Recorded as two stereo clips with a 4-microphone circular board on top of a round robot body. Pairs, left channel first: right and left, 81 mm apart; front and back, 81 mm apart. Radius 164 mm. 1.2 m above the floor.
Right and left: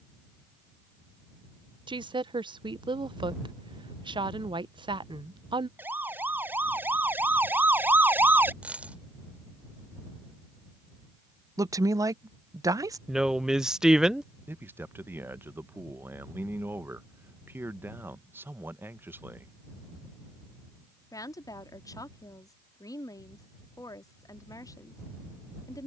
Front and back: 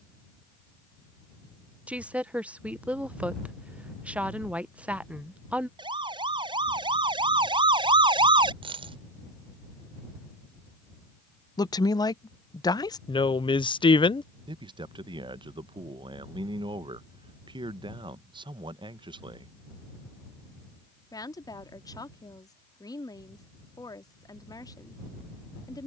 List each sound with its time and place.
1.9 s a woman speaking: 105° left
5.8 s a siren: 155° left
8.6 s a dropped coin: 165° left
11.6 s a woman speaking: 40° left
13.1 s a woman speaking: 5° left
14.5 s a man speaking: 155° left
21.1 s a woman speaking: 45° right